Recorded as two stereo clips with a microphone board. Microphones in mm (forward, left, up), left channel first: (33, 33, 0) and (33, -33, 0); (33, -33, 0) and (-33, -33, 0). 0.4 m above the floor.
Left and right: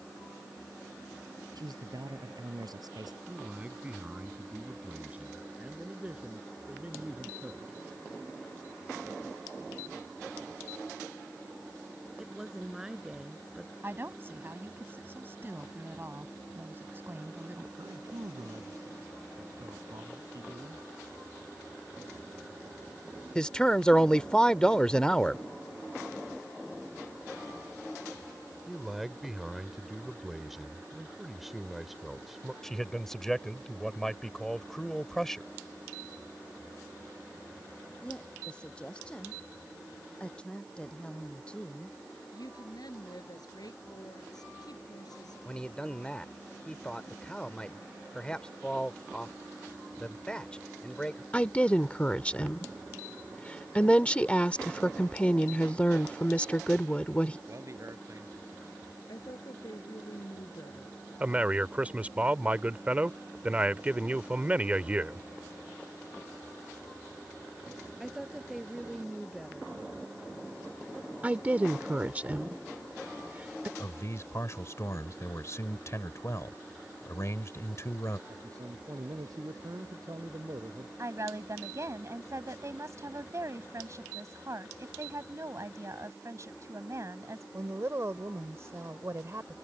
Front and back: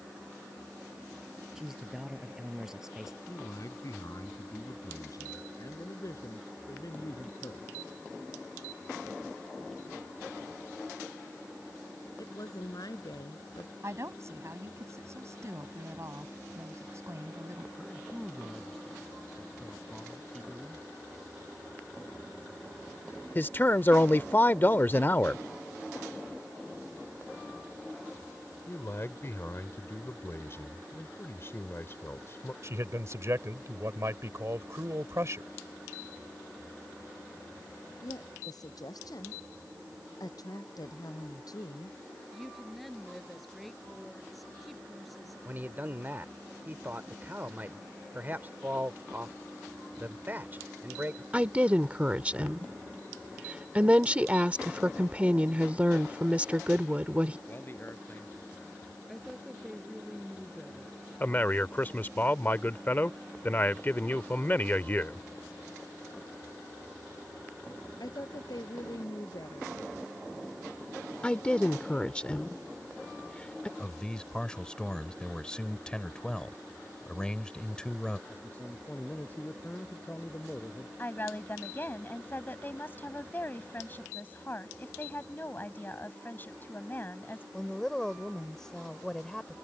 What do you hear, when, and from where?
1.6 s a man speaking: 100° right
3.3 s a man speaking: 25° right
5.6 s a man speaking: 25° right
12.2 s a woman speaking: 10° right
13.8 s a woman speaking: 145° right
17.8 s a man speaking: 85° right
23.4 s a man speaking: 20° left
28.7 s a man speaking: 5° right
32.6 s a man speaking: 170° left
38.0 s a woman speaking: 15° left
42.3 s a woman speaking: 90° left
45.5 s a man speaking: 155° left
51.3 s a woman speaking: 135° left
57.5 s a man speaking: 55° right
59.1 s a woman speaking: 90° left
61.2 s a man speaking: 40° right
68.0 s a woman speaking: 5° right
71.2 s a woman speaking: 55° right
73.8 s a man speaking: 70° left
78.3 s a man speaking: 65° right
81.0 s a woman speaking: 55° right
87.5 s a woman speaking: 80° right